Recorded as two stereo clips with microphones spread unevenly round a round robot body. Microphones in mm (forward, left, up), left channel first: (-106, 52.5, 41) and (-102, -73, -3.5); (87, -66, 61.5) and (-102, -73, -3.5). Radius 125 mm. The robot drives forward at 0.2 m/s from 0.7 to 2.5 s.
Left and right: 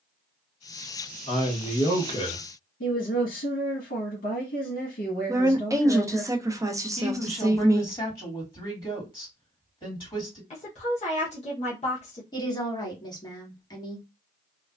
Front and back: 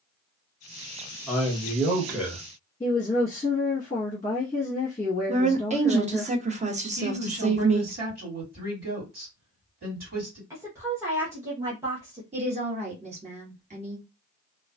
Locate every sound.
1.3 s a man speaking: 125° left, 1.0 m; by 2.4 s 145° left, 1.1 m
2.8 s a woman speaking: 90° left, 1.0 m
5.3 s a woman speaking: 140° right, 0.8 m
7.0 s a woman speaking: 160° left, 1.9 m
10.5 s a woman speaking: 135° left, 0.8 m
12.3 s a woman speaking: 160° left, 1.5 m